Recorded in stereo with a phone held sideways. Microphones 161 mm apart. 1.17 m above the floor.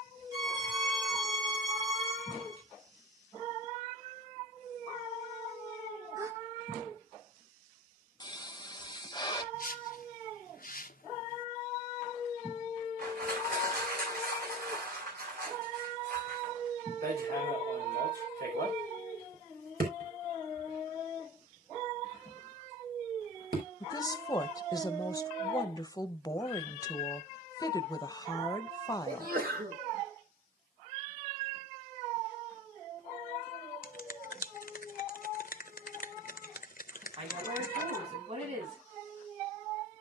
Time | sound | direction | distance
0.3 | a violin | 25° right (ahead or behind) | 2.5 m
6.2 | a gasp | 20° right (ahead or behind) | 0.7 m
8.2 | a pop | 25° left (ahead or behind) | 0.7 m
9.5 | a whoosh | 65° left (ahead or behind) | 0.7 m
13.0 | crushing | 85° right | 4.5 m
17.0 | hammering | 75° right (ahead or behind) | 4 m
23.8 | a woman speaking | 25° left (ahead or behind) | 0.7 m
29.1 | a sneeze | 70° right (ahead or behind) | 2 m
33.8 | a finger snap | 65° left (ahead or behind) | 0.6 m
37.0 | a woman speaking | 40° right (ahead or behind) | 8 m